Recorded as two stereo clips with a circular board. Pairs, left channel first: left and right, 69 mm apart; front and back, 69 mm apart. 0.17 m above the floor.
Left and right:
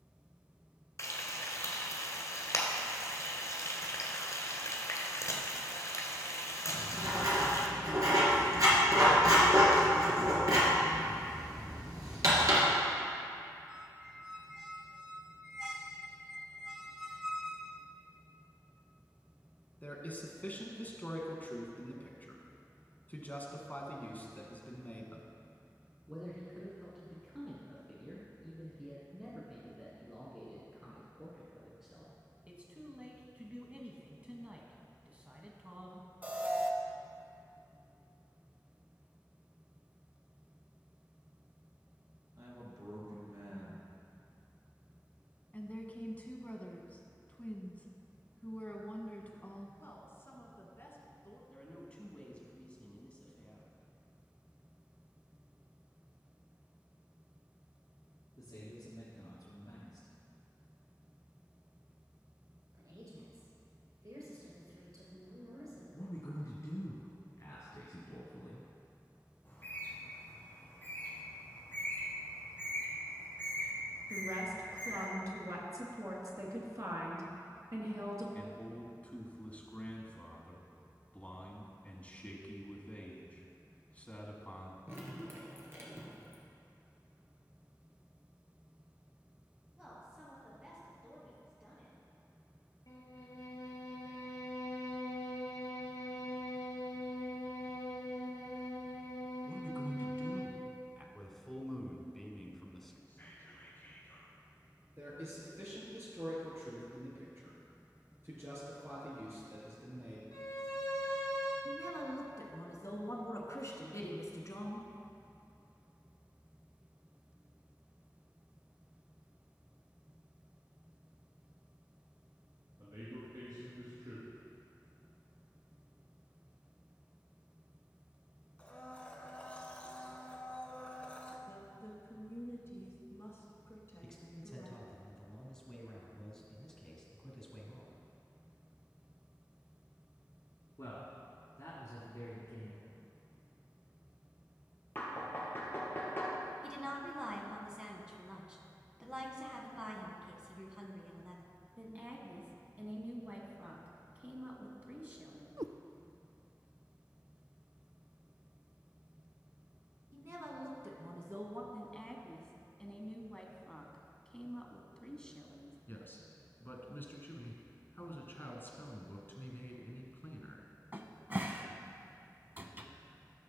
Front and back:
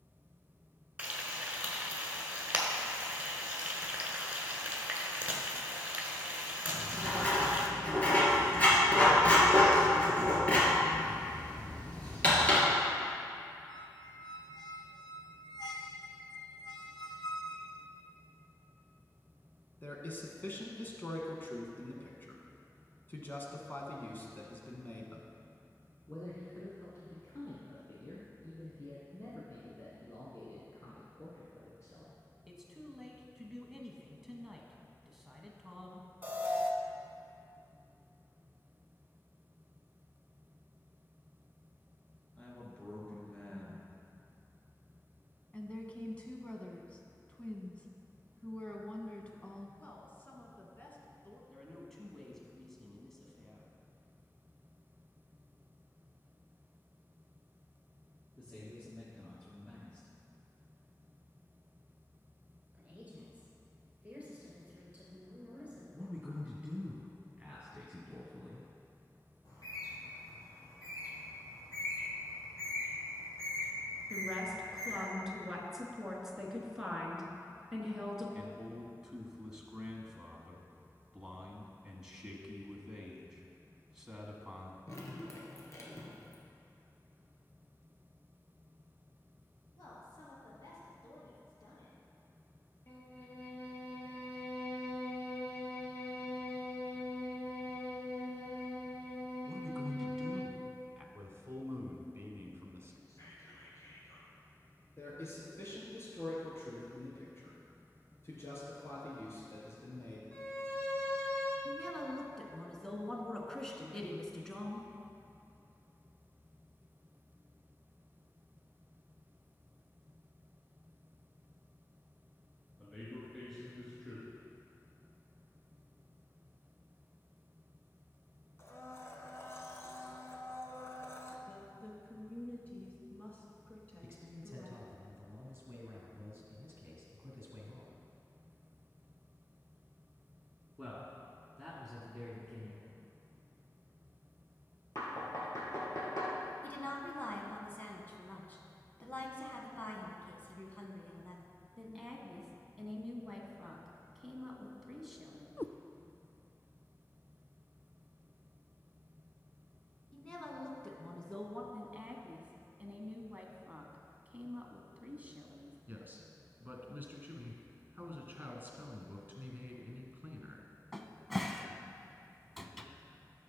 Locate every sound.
1.0 s frying: 115° left, 1.5 m
6.7 s writing: 65° right, 2.5 m
13.7 s a squeak: 10° right, 0.7 m
19.8 s a man speaking: 40° left, 1.5 m
26.1 s a man speaking: 10° right, 1.6 m
32.5 s a man speaking: 105° right, 1.1 m
36.2 s an alarm: 140° right, 1.0 m
42.4 s a man speaking: 70° right, 2.5 m
45.5 s a woman speaking: 50° left, 1.1 m
49.8 s a woman speaking: 50° left, 1.8 m
51.5 s a woman speaking: 70° left, 1.6 m
58.4 s a man speaking: 70° left, 3 m
62.7 s a woman speaking: 110° right, 3 m
65.9 s a man speaking: 110° left, 2 m
69.5 s a bird: 30° left, 2.5 m
74.1 s a woman speaking: 100° right, 1.8 m
78.3 s a man speaking: 115° left, 1.2 m
84.9 s dripping: 40° right, 1.8 m
89.8 s a woman speaking: 15° right, 3.5 m
92.9 s a violin: 55° left, 1.6 m
99.5 s a man speaking: 100° right, 1.1 m
101.2 s a man speaking: 175° left, 1.3 m
103.1 s whispering: 30° left, 3 m
105.0 s a man speaking: 45° right, 3.5 m
110.3 s a violin: 70° left, 3 m
111.7 s a woman speaking: 80° left, 1.6 m
122.8 s a man speaking: 85° right, 2.5 m
128.6 s a blender: 25° left, 1.1 m
131.5 s a woman speaking: 60° left, 2.5 m
134.0 s a man speaking: 165° left, 1.8 m
140.8 s a man speaking: 95° left, 1.7 m
144.9 s knocking: 30° left, 3 m
146.6 s a woman speaking: 25° right, 1.4 m
151.8 s a woman speaking: 100° right, 1.5 m
155.6 s a cat meowing: 60° right, 0.5 m
160.1 s a woman speaking: 70° right, 1.6 m
161.7 s a woman speaking: 150° left, 1.0 m
165.9 s a man speaking: 130° left, 1.9 m
170.9 s a cupboard door: 85° right, 0.6 m